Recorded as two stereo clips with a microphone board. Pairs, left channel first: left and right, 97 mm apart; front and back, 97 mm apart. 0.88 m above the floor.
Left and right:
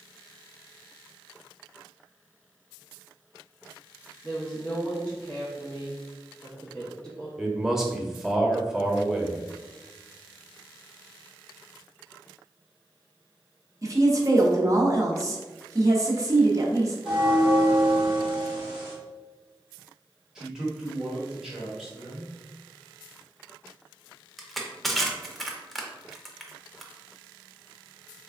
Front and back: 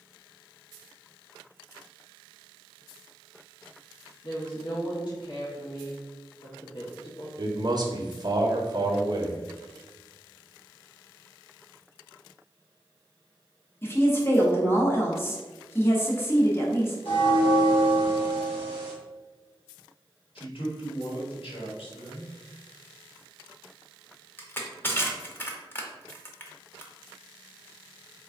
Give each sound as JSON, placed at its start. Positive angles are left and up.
{"t": 4.2, "sound": "a woman speaking", "azimuth_deg": 15, "distance_m": 0.8}
{"t": 7.4, "sound": "a man speaking", "azimuth_deg": -175, "distance_m": 0.7}
{"t": 13.8, "sound": "a woman speaking", "azimuth_deg": -55, "distance_m": 0.8}
{"t": 17.1, "sound": "a bell", "azimuth_deg": -5, "distance_m": 1.9}
{"t": 20.4, "sound": "a man speaking", "azimuth_deg": -5, "distance_m": 1.6}
{"t": 24.4, "sound": "crushing", "azimuth_deg": 5, "distance_m": 0.5}